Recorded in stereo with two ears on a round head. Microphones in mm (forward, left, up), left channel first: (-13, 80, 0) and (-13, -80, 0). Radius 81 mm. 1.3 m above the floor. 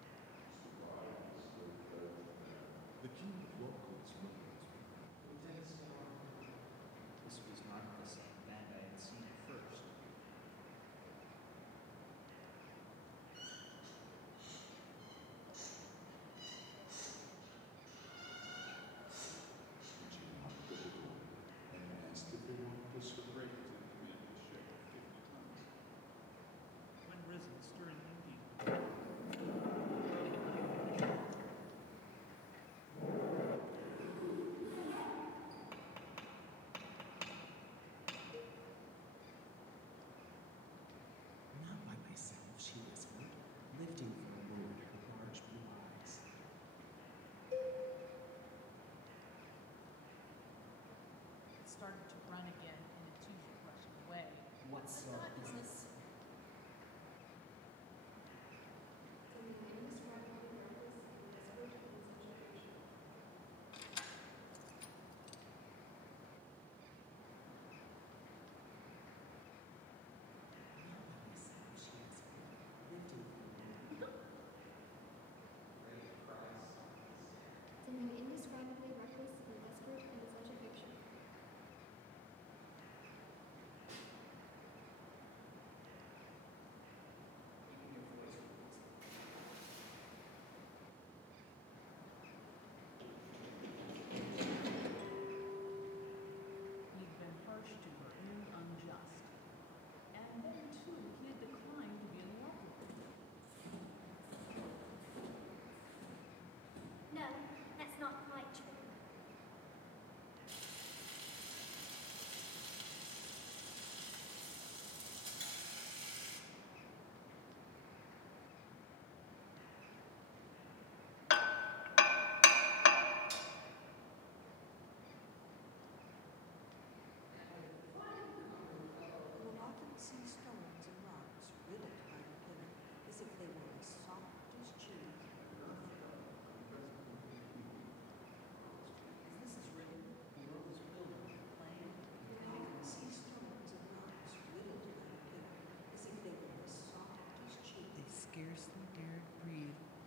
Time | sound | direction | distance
0.5 | a man speaking | 85° right | 5.5 m
3.0 | a man speaking | 70° right (ahead or behind) | 0.9 m
5.2 | a man speaking | 85° right | 4.5 m
7.2 | a man speaking | 25° right (ahead or behind) | 2.5 m
13.3 | a squeak | 55° right (ahead or behind) | 5 m
20.0 | a man speaking | 50° right (ahead or behind) | 3.5 m
23.3 | a man speaking | 25° right (ahead or behind) | 3 m
27.1 | a man speaking | 35° left (ahead or behind) | 1.6 m
28.6 | a sliding door | 40° left (ahead or behind) | 1.0 m
33.7 | a zipper | 50° right (ahead or behind) | 4 m
35.7 | tapping | 15° right (ahead or behind) | 2 m
38.3 | a cowbell | 15° right (ahead or behind) | 1.0 m
41.5 | a woman speaking | 55° right (ahead or behind) | 0.9 m
47.5 | a cowbell | 40° right (ahead or behind) | 3.5 m
51.6 | a woman speaking | 20° left (ahead or behind) | 1.0 m
54.6 | a man speaking | 35° right (ahead or behind) | 2.5 m
59.3 | a woman speaking | 35° right (ahead or behind) | 5.5 m
63.7 | keys jangling | 25° left (ahead or behind) | 1.0 m
70.7 | a woman speaking | 25° right (ahead or behind) | 4.5 m
73.8 | a giggle | 60° right (ahead or behind) | 1.1 m
75.8 | a man speaking | 40° right (ahead or behind) | 5.5 m
77.8 | a woman speaking | 40° right (ahead or behind) | 2.5 m
83.9 | a snare drum | 35° right (ahead or behind) | 1.3 m
87.7 | a man speaking | 80° right | 5.5 m
89.0 | a splash | 85° right | 4.5 m
93.0 | running footsteps | 35° right (ahead or behind) | 1.8 m
95.0 | a clink | 10° right (ahead or behind) | 1.2 m
96.9 | a woman speaking | 60° left (ahead or behind) | 0.7 m
102.8 | footsteps | 65° right (ahead or behind) | 3 m
107.1 | a woman speaking | 5° left (ahead or behind) | 1.9 m
110.5 | frying | 30° right (ahead or behind) | 1.7 m
115.4 | cutlery clinking | 55° right (ahead or behind) | 5.5 m
121.3 | hammering | 65° left (ahead or behind) | 0.6 m
123.3 | dishes clattering | 60° right (ahead or behind) | 1.3 m
127.3 | a woman speaking | 85° right | 6 m
129.3 | a woman speaking | 15° right (ahead or behind) | 1.1 m
135.3 | a man speaking | 60° right (ahead or behind) | 4.5 m
139.2 | a man speaking | 15° left (ahead or behind) | 3 m
142.2 | a woman speaking | 60° right (ahead or behind) | 4 m
147.9 | a woman speaking | 50° left (ahead or behind) | 0.7 m